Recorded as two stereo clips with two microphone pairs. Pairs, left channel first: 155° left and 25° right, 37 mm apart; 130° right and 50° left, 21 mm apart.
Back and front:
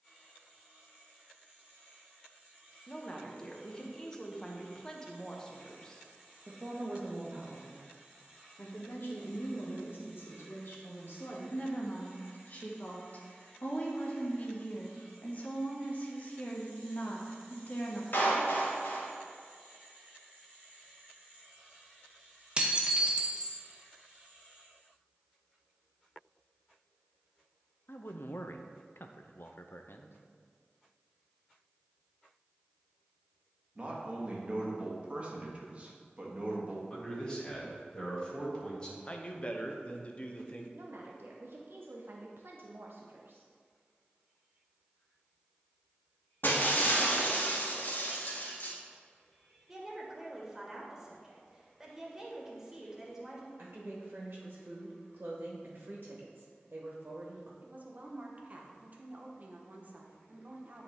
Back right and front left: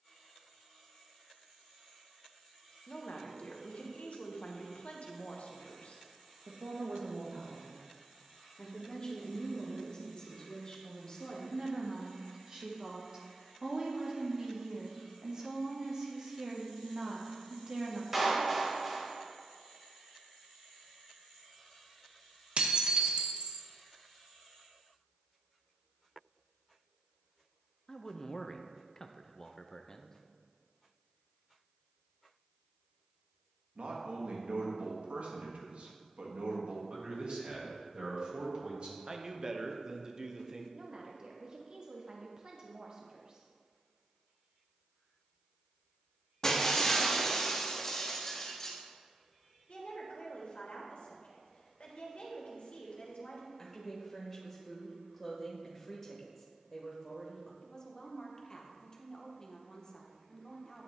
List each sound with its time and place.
2.9 s a woman speaking: 130° right, 0.9 m
6.5 s a woman speaking: 30° left, 1.0 m
8.6 s a woman speaking: 175° left, 1.5 m
11.5 s a woman speaking: 115° left, 1.2 m
18.1 s a clap: 130° left, 1.2 m
22.6 s dishes clattering: 35° left, 0.6 m
27.9 s a man speaking: 165° left, 0.5 m
33.8 s a man speaking: 35° left, 1.3 m
36.9 s a man speaking: 90° left, 1.9 m
39.1 s a man speaking: 110° left, 0.7 m
40.7 s a woman speaking: straight ahead, 0.6 m
46.4 s breaking glass: 165° left, 1.0 m
49.7 s a woman speaking: 100° right, 1.6 m
53.6 s a woman speaking: 55° right, 1.0 m
57.6 s a woman speaking: 70° right, 1.0 m